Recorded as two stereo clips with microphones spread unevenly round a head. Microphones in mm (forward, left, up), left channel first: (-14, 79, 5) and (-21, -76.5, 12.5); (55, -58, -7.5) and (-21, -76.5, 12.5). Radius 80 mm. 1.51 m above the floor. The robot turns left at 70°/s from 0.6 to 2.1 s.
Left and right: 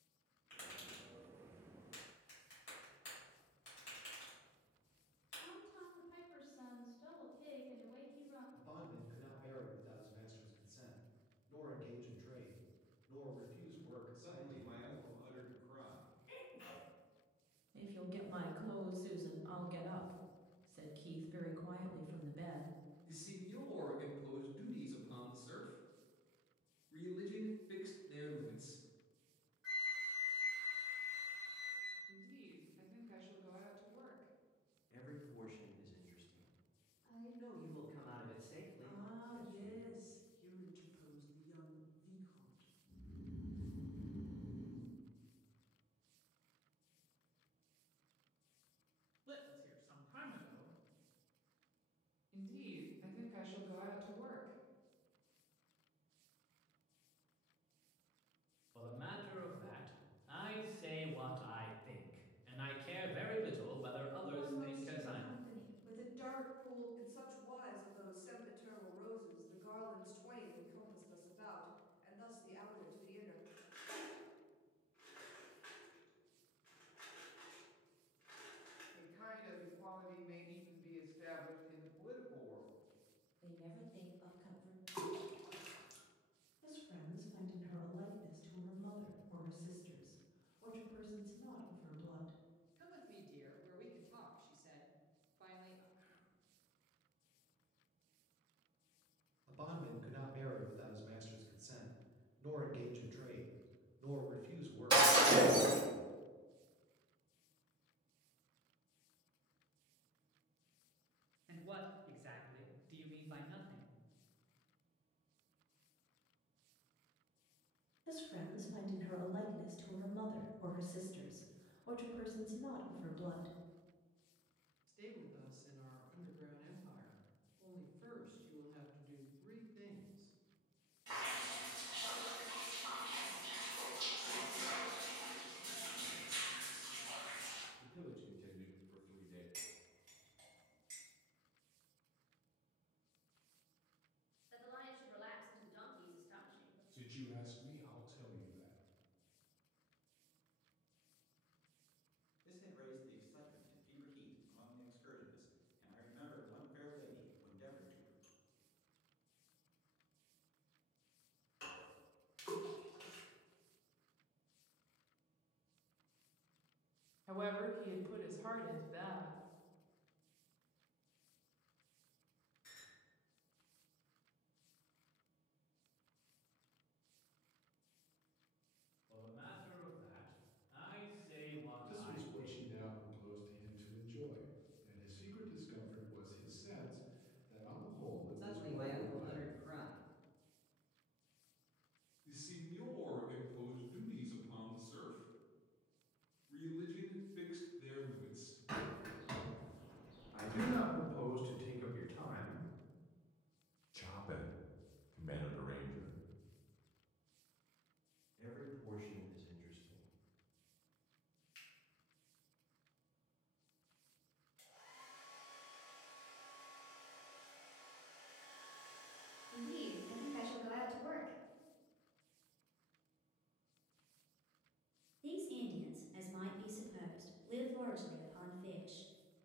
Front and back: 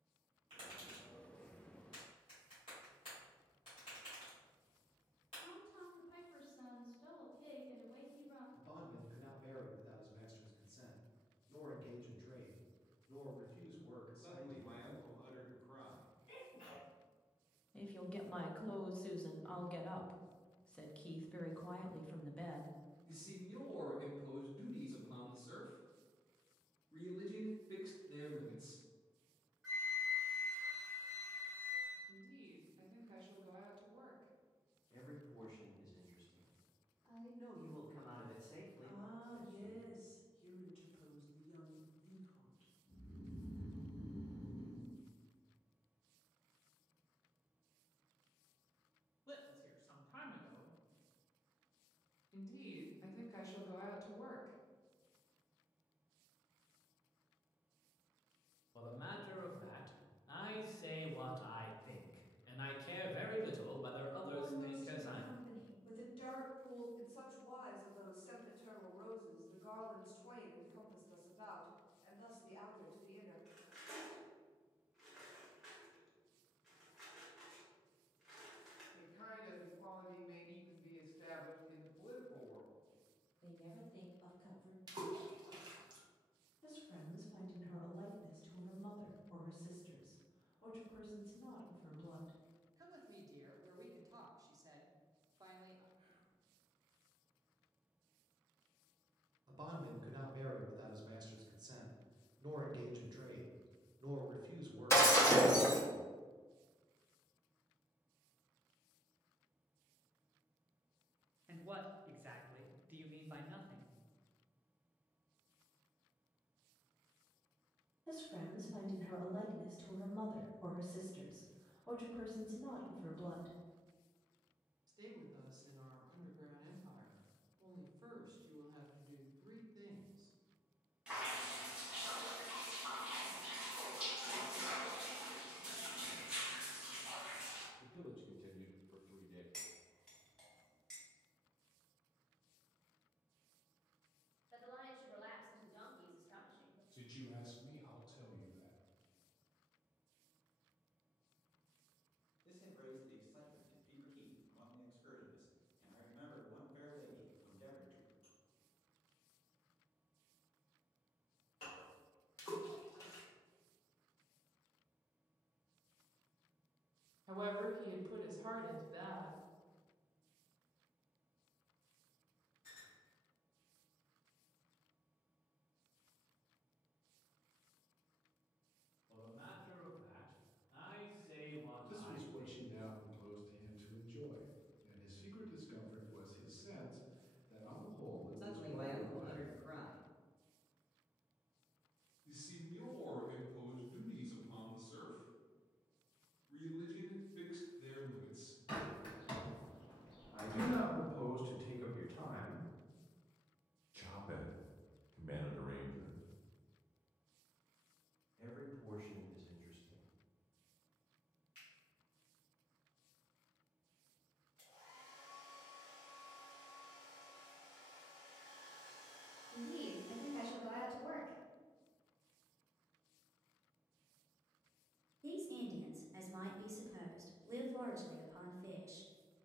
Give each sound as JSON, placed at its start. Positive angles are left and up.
{"t": 0.5, "sound": "tapping", "azimuth_deg": 165, "distance_m": 1.8}
{"t": 5.4, "sound": "a woman speaking", "azimuth_deg": 30, "distance_m": 1.9}
{"t": 8.5, "sound": "a man speaking", "azimuth_deg": 45, "distance_m": 1.7}
{"t": 14.2, "sound": "a man speaking", "azimuth_deg": -60, "distance_m": 1.1}
{"t": 16.3, "sound": "a sneeze", "azimuth_deg": 65, "distance_m": 1.5}
{"t": 17.7, "sound": "a woman speaking", "azimuth_deg": -70, "distance_m": 0.6}
{"t": 23.1, "sound": "a man speaking", "azimuth_deg": 85, "distance_m": 1.6}
{"t": 29.6, "sound": "a flute", "azimuth_deg": -170, "distance_m": 1.2}
{"t": 32.1, "sound": "a woman speaking", "azimuth_deg": -145, "distance_m": 0.5}
{"t": 34.9, "sound": "a man speaking", "azimuth_deg": 60, "distance_m": 0.7}
{"t": 37.0, "sound": "a man speaking", "azimuth_deg": 80, "distance_m": 1.8}
{"t": 38.8, "sound": "a woman speaking", "azimuth_deg": 55, "distance_m": 1.1}
{"t": 42.9, "sound": "snoring", "azimuth_deg": 40, "distance_m": 1.8}
{"t": 49.3, "sound": "a woman speaking", "azimuth_deg": -50, "distance_m": 0.8}
{"t": 52.3, "sound": "a woman speaking", "azimuth_deg": -40, "distance_m": 1.1}
{"t": 58.8, "sound": "a man speaking", "azimuth_deg": -5, "distance_m": 0.6}
{"t": 64.2, "sound": "a woman speaking", "azimuth_deg": 5, "distance_m": 1.1}
{"t": 67.0, "sound": "a woman speaking", "azimuth_deg": 55, "distance_m": 0.9}
{"t": 73.5, "sound": "cutlery clinking", "azimuth_deg": 165, "distance_m": 0.8}
{"t": 78.9, "sound": "a man speaking", "azimuth_deg": 0, "distance_m": 0.8}
{"t": 83.4, "sound": "a woman speaking", "azimuth_deg": 10, "distance_m": 1.3}
{"t": 84.9, "sound": "a splash", "azimuth_deg": 180, "distance_m": 0.6}
{"t": 86.6, "sound": "a woman speaking", "azimuth_deg": 50, "distance_m": 1.4}
{"t": 92.8, "sound": "a woman speaking", "azimuth_deg": -125, "distance_m": 0.7}
{"t": 96.0, "sound": "whispering", "azimuth_deg": -170, "distance_m": 0.6}
{"t": 99.5, "sound": "a man speaking", "azimuth_deg": -140, "distance_m": 0.8}
{"t": 104.9, "sound": "breaking glass", "azimuth_deg": -45, "distance_m": 1.0}
{"t": 111.5, "sound": "a man speaking", "azimuth_deg": -105, "distance_m": 0.7}
{"t": 118.1, "sound": "a woman speaking", "azimuth_deg": 90, "distance_m": 1.0}
{"t": 124.9, "sound": "a woman speaking", "azimuth_deg": -130, "distance_m": 0.8}
{"t": 131.1, "sound": "dripping", "azimuth_deg": -130, "distance_m": 0.9}
{"t": 137.8, "sound": "a man speaking", "azimuth_deg": 50, "distance_m": 1.9}
{"t": 139.5, "sound": "cutlery clinking", "azimuth_deg": -80, "distance_m": 1.0}
{"t": 144.5, "sound": "a woman speaking", "azimuth_deg": 80, "distance_m": 1.2}
{"t": 146.9, "sound": "a man speaking", "azimuth_deg": -25, "distance_m": 0.9}
{"t": 152.4, "sound": "a man speaking", "azimuth_deg": 75, "distance_m": 1.1}
{"t": 158.2, "sound": "dishes clattering", "azimuth_deg": 55, "distance_m": 1.6}
{"t": 162.4, "sound": "a splash", "azimuth_deg": -5, "distance_m": 0.8}
{"t": 167.3, "sound": "a woman speaking", "azimuth_deg": -165, "distance_m": 0.6}
{"t": 172.6, "sound": "a clink", "azimuth_deg": 50, "distance_m": 1.7}
{"t": 179.1, "sound": "a man speaking", "azimuth_deg": 50, "distance_m": 1.0}
{"t": 181.9, "sound": "a man speaking", "azimuth_deg": 40, "distance_m": 1.1}
{"t": 188.4, "sound": "a man speaking", "azimuth_deg": -65, "distance_m": 1.0}
{"t": 192.2, "sound": "a man speaking", "azimuth_deg": 25, "distance_m": 1.4}
{"t": 198.7, "sound": "a bird", "azimuth_deg": 0, "distance_m": 1.4}
{"t": 200.3, "sound": "a man speaking", "azimuth_deg": 70, "distance_m": 1.9}
{"t": 203.9, "sound": "a man speaking", "azimuth_deg": 150, "distance_m": 0.5}
{"t": 208.4, "sound": "a man speaking", "azimuth_deg": 60, "distance_m": 2.0}
{"t": 211.6, "sound": "a finger snap", "azimuth_deg": 60, "distance_m": 1.3}
{"t": 214.6, "sound": "a hair dryer", "azimuth_deg": 70, "distance_m": 1.9}
{"t": 219.5, "sound": "a woman speaking", "azimuth_deg": 70, "distance_m": 0.9}
{"t": 225.2, "sound": "a woman speaking", "azimuth_deg": -135, "distance_m": 0.7}